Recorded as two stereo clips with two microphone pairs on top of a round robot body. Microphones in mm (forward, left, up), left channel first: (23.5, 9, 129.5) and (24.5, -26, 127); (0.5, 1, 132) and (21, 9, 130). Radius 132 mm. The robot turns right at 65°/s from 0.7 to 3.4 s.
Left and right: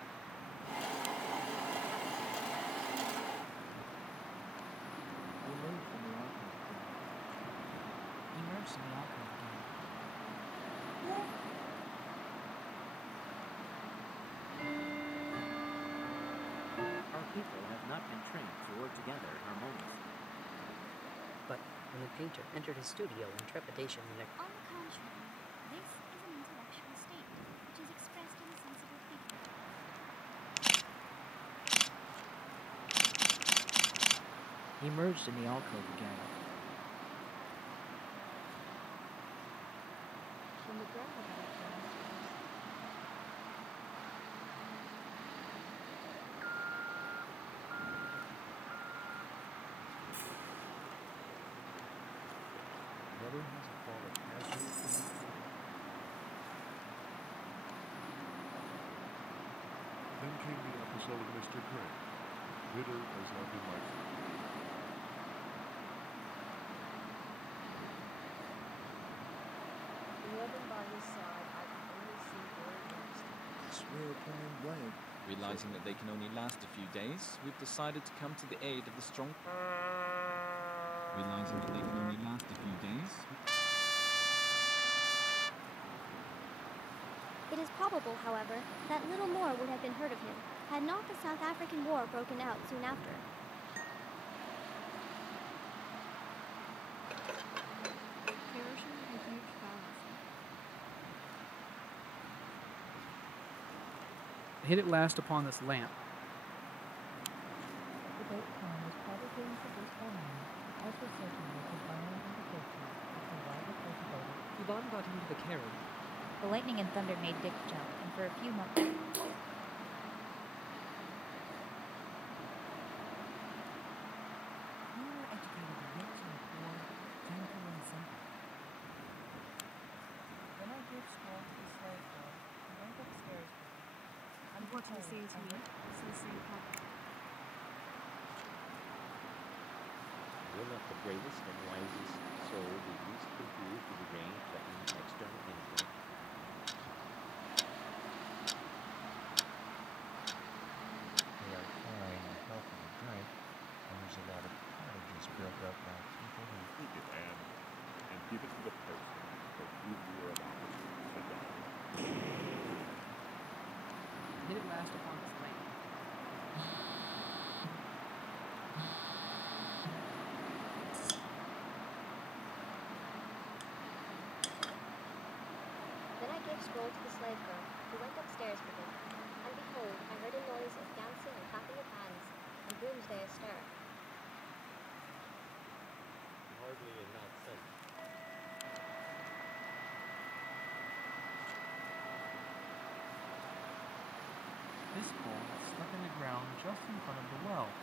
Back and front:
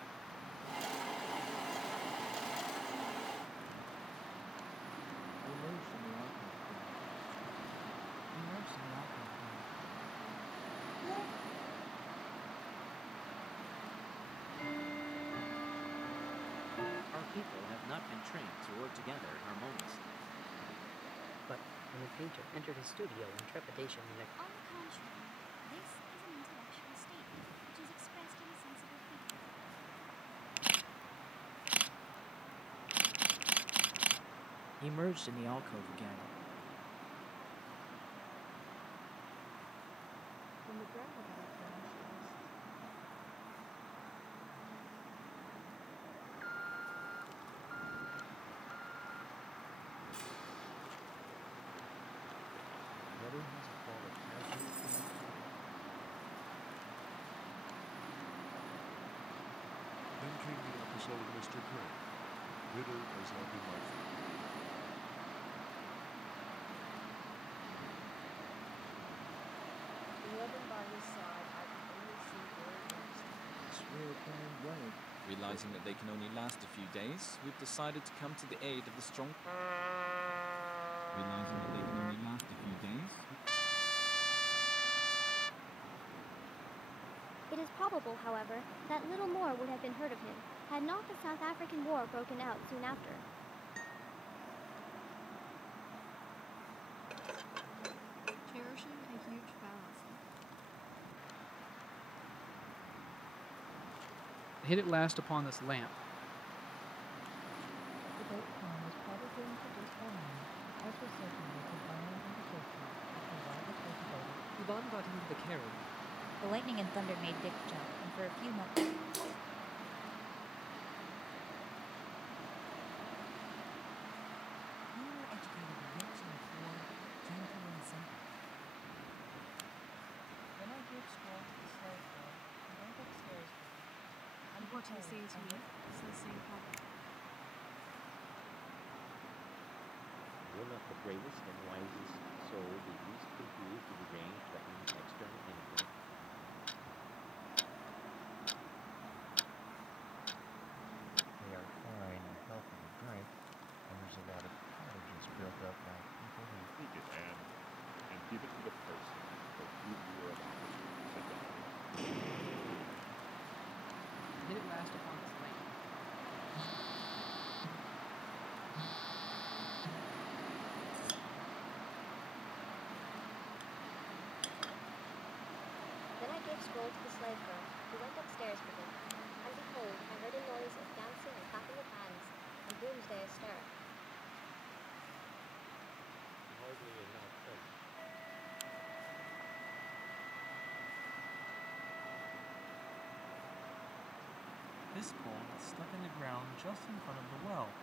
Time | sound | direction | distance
5.5 | a man speaking | 115° left | ?
8.3 | a man speaking | 5° right | ?
11.0 | a child speaking | 100° right | ?
14.2 | ticking | 150° right | ?
17.1 | a man speaking | 85° left | ?
21.5 | a man speaking | 15° right | ?
24.4 | a woman speaking | 30° right | ?
30.6 | a camera shutter | 20° left | ?
34.8 | a man speaking | 45° right | ?
40.7 | a woman speaking | 20° right | ?
46.2 | an alarm | 100° right | ?
53.0 | a man speaking | 120° right | ?
54.4 | keys jangling | 15° right | ?
60.2 | a man speaking | 70° right | ?
70.2 | a woman speaking | 155° left | ?
73.6 | a man speaking | 15° right | ?
75.2 | a man speaking | 145° left | ?
79.5 | a trumpet | 115° left | ?
81.1 | a man speaking | 150° right | ?
83.5 | a trumpet | straight behind | ?
87.5 | a woman speaking | 165° right | ?
93.8 | a guitar | 100° right | ?
97.1 | dishes clattering | 30° right | ?
98.5 | a woman speaking | 50° right | ?
104.6 | a man speaking | 110° right | ?
108.2 | a woman speaking | 120° right | ?
114.6 | a man speaking | 150° left | ?
116.4 | a woman speaking | 35° right | ?
118.8 | a splash | 55° right | ?
125.0 | a woman speaking | 50° right | ?
130.6 | a woman speaking | 100° right | ?
134.6 | a woman speaking | 90° right | ?
136.7 | a finger snap | 80° right | ?
140.4 | a man speaking | 10° right | ?
144.9 | ticking | straight behind | ?
151.4 | a man speaking | 155° right | ?
156.8 | a man speaking | 60° left | ?
161.8 | an explosion | 100° right | ?
164.4 | a man speaking | 125° right | ?
166.5 | a phone buzzing | 115° right | ?
170.9 | a pop | 15° right | ?
176.2 | a woman speaking | 155° left | ?
186.5 | a man speaking | 5° left | ?
187.9 | a flute | 145° left | ?
194.9 | a man speaking | 50° right | ?